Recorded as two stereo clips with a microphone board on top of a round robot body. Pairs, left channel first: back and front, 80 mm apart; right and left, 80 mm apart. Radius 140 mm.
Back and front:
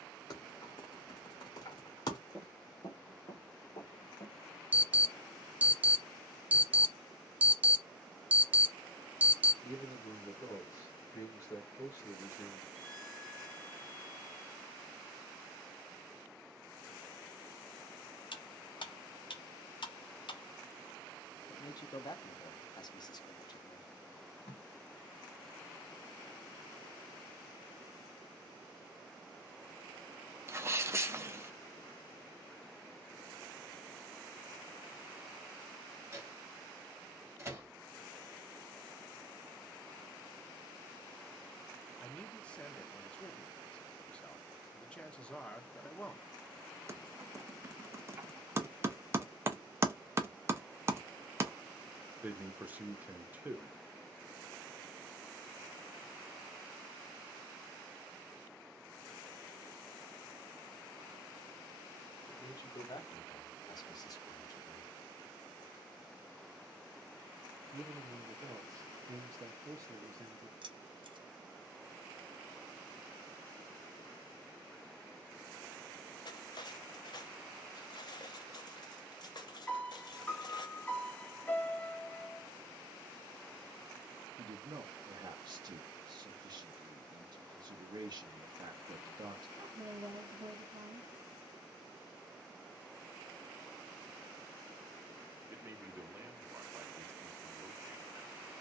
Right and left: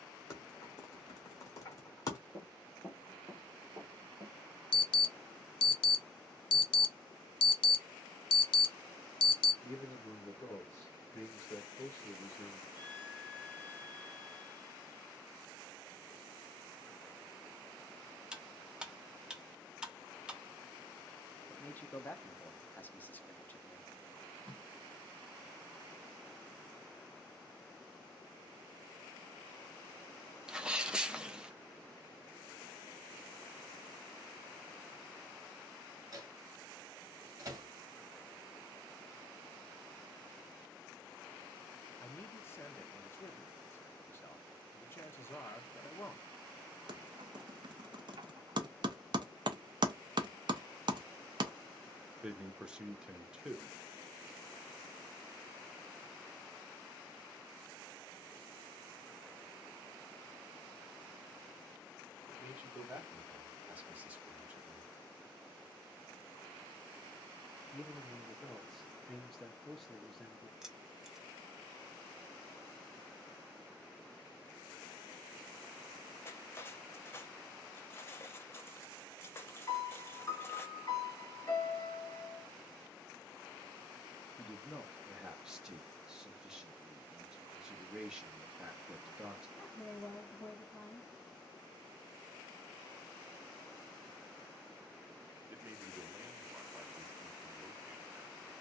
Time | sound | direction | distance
0.3 | typing on a keyboard | 140° right | 0.9 m
2.3 | running footsteps | 110° right | 0.8 m
4.7 | an alarm | 70° right | 0.5 m
9.6 | a man speaking | 130° right | 1.2 m
12.7 | a violin | 175° right | 0.7 m
18.3 | cutlery clinking | 170° left | 0.8 m
21.5 | a man speaking | 155° right | 0.7 m
24.1 | tape being pulled | 170° right | 1.0 m
30.5 | a sneeze | 20° left | 0.8 m
36.1 | a microwave | 55° left | 1.5 m
42.0 | a man speaking | 115° right | 0.8 m
46.9 | typing on a keyboard | 60° left | 0.7 m
52.2 | a man speaking | 25° left | 0.7 m
62.3 | a man speaking | 155° left | 1.5 m
67.7 | a man speaking | straight ahead | 0.9 m
70.6 | keys jangling | 5° left | 0.7 m
76.2 | cutlery clinking | 150° right | 0.6 m
79.7 | a piano | 115° right | 1.4 m
84.4 | a man speaking | 10° left | 0.8 m
89.6 | a woman speaking | 15° right | 1.6 m
95.5 | a man speaking | 40° left | 1.2 m